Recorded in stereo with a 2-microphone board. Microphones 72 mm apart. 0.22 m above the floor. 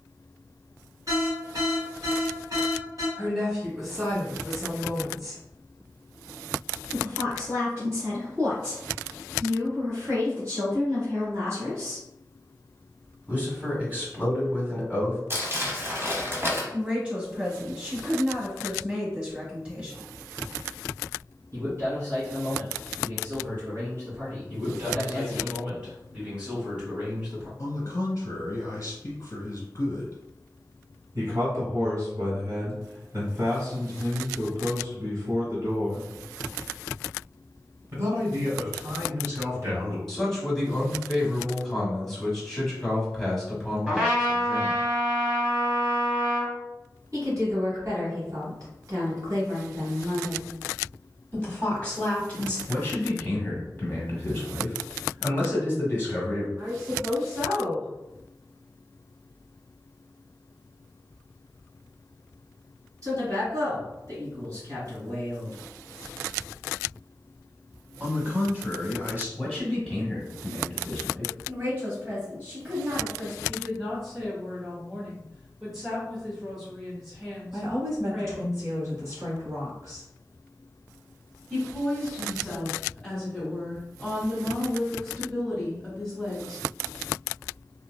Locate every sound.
1.1 s an alarm: 55° right (ahead or behind), 1.8 m
3.2 s a woman speaking: 5° right (ahead or behind), 1.3 m
6.9 s a woman speaking: 35° right (ahead or behind), 1.5 m
13.3 s a man speaking: 20° right (ahead or behind), 1.6 m
15.3 s crumpling: 30° right (ahead or behind), 0.9 m
16.7 s a woman speaking: 15° right (ahead or behind), 1.3 m
21.5 s a man speaking: 35° right (ahead or behind), 2.0 m
24.5 s a man speaking: 15° right (ahead or behind), 2.0 m
27.6 s a man speaking: 45° left (ahead or behind), 1.4 m
31.1 s a man speaking: 40° right (ahead or behind), 1.6 m
37.9 s a man speaking: 35° right (ahead or behind), 2.0 m
40.1 s a man speaking: 5° left (ahead or behind), 1.2 m
43.9 s a trumpet: 15° right (ahead or behind), 1.5 m
47.1 s a woman speaking: 45° right (ahead or behind), 2.0 m
51.3 s a woman speaking: 20° left (ahead or behind), 1.1 m
52.7 s a man speaking: 30° left (ahead or behind), 1.4 m
56.6 s a woman speaking: 35° right (ahead or behind), 1.9 m
63.0 s a man speaking: 50° right (ahead or behind), 1.9 m
68.0 s a man speaking: 25° right (ahead or behind), 1.3 m
69.4 s a man speaking: 5° right (ahead or behind), 1.2 m
71.5 s a woman speaking: 20° right (ahead or behind), 1.3 m
73.5 s a woman speaking: 5° right (ahead or behind), 1.7 m
77.5 s a woman speaking: 40° right (ahead or behind), 2.0 m
81.5 s a woman speaking: 10° left (ahead or behind), 1.4 m